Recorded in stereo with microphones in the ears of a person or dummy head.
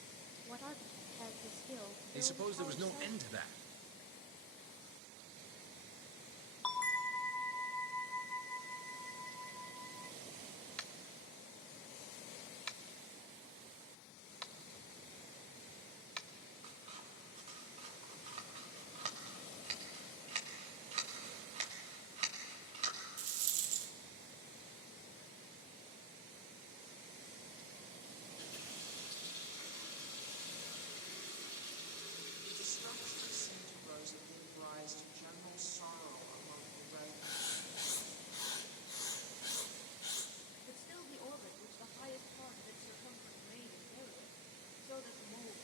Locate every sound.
0.5 s a woman speaking: 5° right (ahead or behind), 0.7 m
2.1 s a man speaking: 65° right (ahead or behind), 0.6 m
6.6 s a bell: 5° left (ahead or behind), 0.7 m
10.8 s tapping: 5° left (ahead or behind), 0.9 m
16.6 s scissors: 30° right (ahead or behind), 2.5 m
23.2 s a rattle: 75° right (ahead or behind), 1.4 m
28.4 s a running tap: 20° left (ahead or behind), 10 m
32.5 s a woman speaking: 85° right, 2.5 m
37.2 s writing: 20° left (ahead or behind), 1.0 m
40.7 s a woman speaking: 45° left (ahead or behind), 1.6 m